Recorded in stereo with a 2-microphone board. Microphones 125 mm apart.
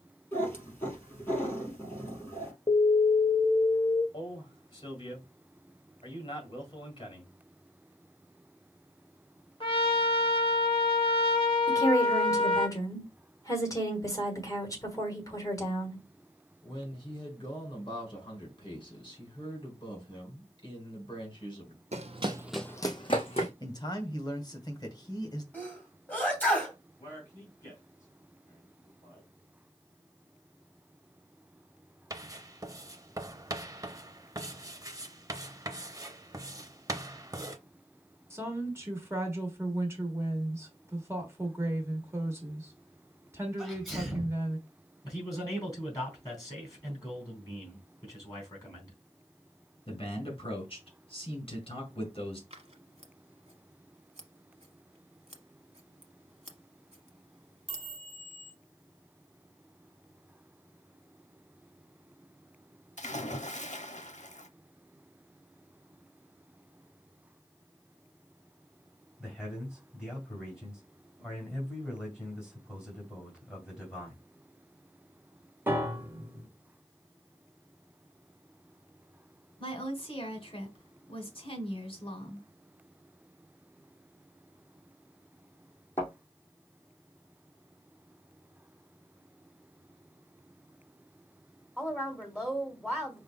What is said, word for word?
Oh, Sylvia, are you not willful and cunning? He carried her into the bedroom, hesitating beside the couch before he put her down. When he had gone about a hundred paces, he heard above him, in the branches of... In time, he learns to think that he is... Where can he get it? Some too fragile for winter winds, the thoughtful grave encloses, tenderly tucking them. But he was unable to adopt that safe and golden mean which his wife recommended. The band approached, seemed to talk with those... The heavens, the upper regions, are in every religion the supposed abode of the divine. My own Sierra trip was ten years long. All around were low, wild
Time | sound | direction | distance
0.3 | a cat meowing | 20° left (ahead or behind) | 3 m
2.7 | an alarm | 45° left (ahead or behind) | 0.7 m
4.1 | a man speaking | 40° left (ahead or behind) | 2 m
9.6 | a trumpet | 45° left (ahead or behind) | 0.8 m
11.7 | a woman speaking | 25° left (ahead or behind) | 1.5 m
16.6 | a man speaking | 40° left (ahead or behind) | 1.9 m
21.9 | running footsteps | 65° right (ahead or behind) | 0.8 m
23.6 | a man speaking | 30° left (ahead or behind) | 1.2 m
25.5 | a sneeze | 15° left (ahead or behind) | 2.5 m
27.0 | a man speaking | 25° left (ahead or behind) | 2 m
32.1 | writing | 25° right (ahead or behind) | 0.5 m
38.3 | a woman speaking | 20° right (ahead or behind) | 1.3 m
43.6 | a sneeze | centre (ahead or behind) | 2.0 m
45.0 | a man speaking | 30° left (ahead or behind) | 3 m
49.9 | a man speaking | 45° left (ahead or behind) | 2 m
52.5 | scissors | 60° right (ahead or behind) | 0.9 m
57.7 | a chime | 25° left (ahead or behind) | 3 m
63.0 | a splash | 70° left (ahead or behind) | 0.6 m
69.2 | a man speaking | 15° left (ahead or behind) | 2.5 m
75.7 | a piano | 15° right (ahead or behind) | 1.0 m
79.6 | a woman speaking | 45° left (ahead or behind) | 1.4 m
86.0 | a thud | 20° left (ahead or behind) | 3.5 m
91.8 | a woman speaking | centre (ahead or behind) | 1.2 m